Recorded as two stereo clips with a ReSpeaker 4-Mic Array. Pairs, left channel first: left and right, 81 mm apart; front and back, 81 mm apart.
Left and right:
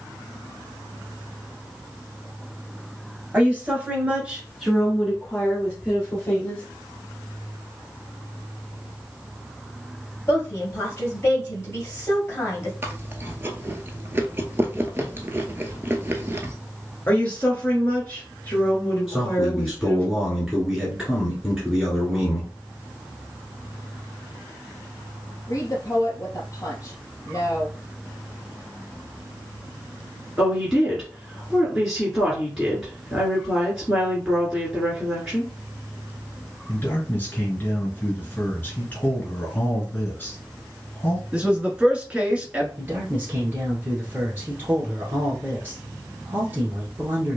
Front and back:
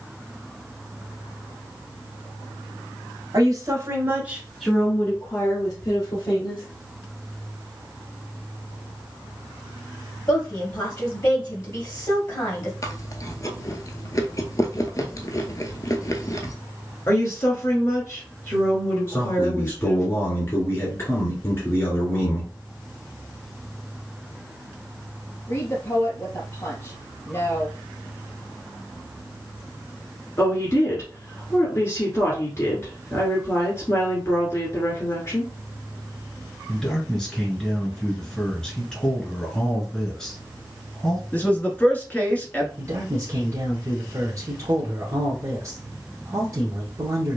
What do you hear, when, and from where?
3.3 s a woman speaking: 155° right, 2 m; by 6.7 s 20° left, 3 m
10.3 s a woman speaking: 40° left, 3 m
12.8 s chewing: 35° right, 0.9 m
17.1 s a woman speaking: 35° left, 2.0 m
19.1 s a man speaking: 10° right, 1.8 m
25.5 s a woman speaking: 50° left, 3 m
30.4 s a woman speaking: 10° right, 1.7 m
36.7 s a man speaking: 70° left, 1.8 m
41.3 s a man speaking: 40° right, 1.1 m
42.8 s a man speaking: 145° right, 1.5 m